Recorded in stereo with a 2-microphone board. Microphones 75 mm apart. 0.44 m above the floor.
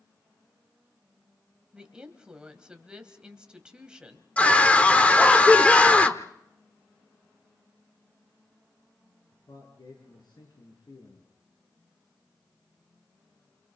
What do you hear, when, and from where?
1.7 s a woman speaking: 15° right (ahead or behind), 2 m
4.4 s a scream: 20° left (ahead or behind), 1.1 m
9.3 s a man speaking: 75° left (ahead or behind), 5 m